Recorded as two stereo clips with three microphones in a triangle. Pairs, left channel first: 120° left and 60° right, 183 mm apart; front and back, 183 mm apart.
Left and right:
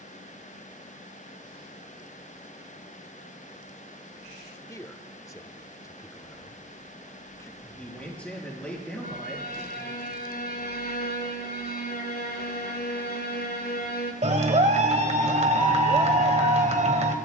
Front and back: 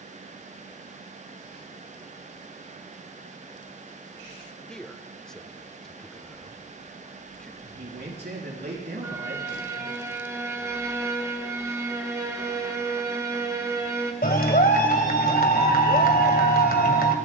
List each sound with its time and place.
4.7 s a man speaking: 80° left, 0.8 m
7.6 s a man speaking: 155° right, 4.5 m
9.0 s a violin: 110° left, 1.8 m
14.2 s a clap: 20° right, 1.6 m